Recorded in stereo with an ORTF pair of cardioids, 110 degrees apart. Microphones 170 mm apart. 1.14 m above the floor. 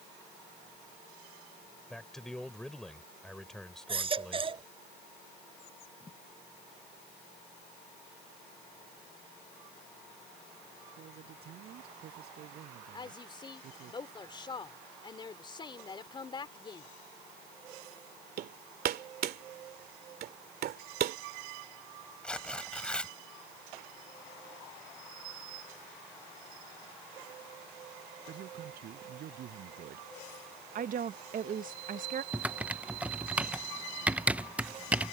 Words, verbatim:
Back to the old riddling, I returned scornfully. As you see, both are Shar, and they're the same that have come back again. But he'll come to, and you'll do him good. I don't, at least, I scare...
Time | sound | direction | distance
1.9 | a man speaking | 5° left | ?
3.9 | a baby crying | 30° right | ?
6.0 | a thud | 20° left | ?
11.0 | a man speaking | 65° right | ?
12.9 | a woman speaking | 25° left | ?
18.4 | hammering | 60° right | ?
22.2 | tearing paper | 5° left | ?
28.3 | a man speaking | 65° right | ?
30.8 | a woman speaking | 50° right | ?
32.3 | typing on a keyboard | 10° right | ?